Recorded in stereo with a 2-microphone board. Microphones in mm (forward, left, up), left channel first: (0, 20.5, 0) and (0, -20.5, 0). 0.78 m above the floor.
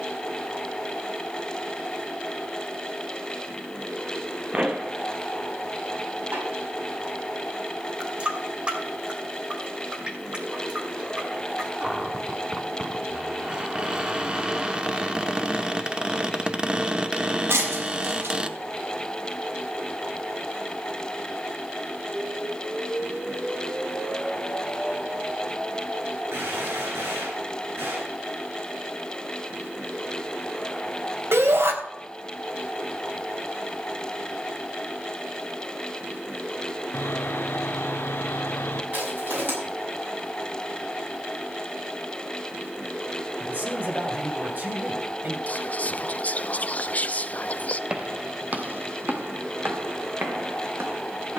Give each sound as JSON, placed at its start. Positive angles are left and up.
{"t": 4.5, "sound": "a pop", "side_deg": -30, "distance_m": 1.2}
{"t": 6.3, "sound": "a snare drum", "side_deg": -50, "distance_m": 6.5}
{"t": 8.0, "sound": "a running tap", "side_deg": -25, "distance_m": 2.5}
{"t": 11.8, "sound": "a cupboard door", "side_deg": -25, "distance_m": 0.8}
{"t": 17.5, "sound": "breaking glass", "side_deg": -75, "distance_m": 4.5}
{"t": 22.1, "sound": "an explosion", "side_deg": -55, "distance_m": 5.5}
{"t": 26.3, "sound": "a gunshot", "side_deg": -75, "distance_m": 8.5}
{"t": 31.3, "sound": "a shout", "side_deg": -75, "distance_m": 3.5}
{"t": 36.9, "sound": "sawing", "side_deg": 65, "distance_m": 0.8}
{"t": 38.9, "sound": "crushing", "side_deg": -50, "distance_m": 7.0}
{"t": 43.4, "sound": "a man speaking", "side_deg": -40, "distance_m": 3.5}
{"t": 45.5, "sound": "whispering", "side_deg": 40, "distance_m": 0.6}
{"t": 47.9, "sound": "footsteps", "side_deg": -30, "distance_m": 0.9}